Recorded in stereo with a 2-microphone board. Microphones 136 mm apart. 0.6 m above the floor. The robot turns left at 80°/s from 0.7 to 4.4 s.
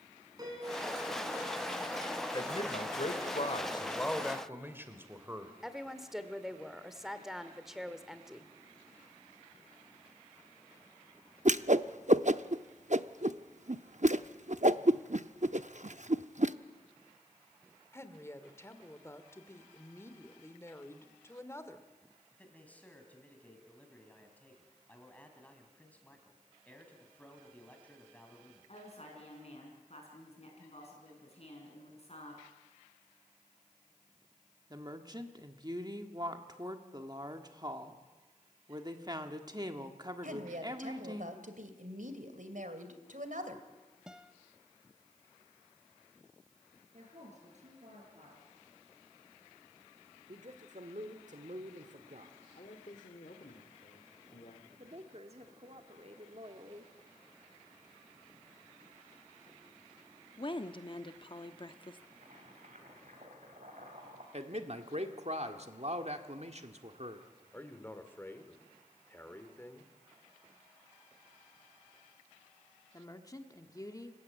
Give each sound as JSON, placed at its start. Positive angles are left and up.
{"t": 0.4, "sound": "a piano", "azimuth_deg": -150, "distance_m": 6.0}
{"t": 2.3, "sound": "a man speaking", "azimuth_deg": 150, "distance_m": 2.0}
{"t": 5.6, "sound": "a woman speaking", "side_deg": -5, "distance_m": 1.6}
{"t": 11.4, "sound": "a whoosh", "side_deg": -60, "distance_m": 0.6}
{"t": 17.9, "sound": "a woman speaking", "side_deg": 20, "distance_m": 1.7}
{"t": 22.3, "sound": "a man speaking", "side_deg": 10, "distance_m": 4.0}
{"t": 28.7, "sound": "a woman speaking", "side_deg": 50, "distance_m": 5.0}
{"t": 34.7, "sound": "a woman speaking", "side_deg": -30, "distance_m": 1.6}
{"t": 40.2, "sound": "a woman speaking", "side_deg": -70, "distance_m": 2.5}
{"t": 44.1, "sound": "a guitar", "side_deg": -5, "distance_m": 1.1}
{"t": 46.9, "sound": "a woman speaking", "side_deg": -55, "distance_m": 8.5}
{"t": 50.3, "sound": "a man speaking", "side_deg": -60, "distance_m": 1.5}
{"t": 52.5, "sound": "a man speaking", "side_deg": 60, "distance_m": 1.9}
{"t": 54.8, "sound": "a woman speaking", "side_deg": -50, "distance_m": 1.4}
{"t": 60.4, "sound": "a woman speaking", "side_deg": 35, "distance_m": 1.0}
{"t": 62.1, "sound": "boiling", "side_deg": -65, "distance_m": 3.5}
{"t": 64.3, "sound": "a man speaking", "side_deg": -50, "distance_m": 1.7}
{"t": 67.5, "sound": "a man speaking", "side_deg": 15, "distance_m": 2.0}
{"t": 72.9, "sound": "a woman speaking", "side_deg": 25, "distance_m": 1.3}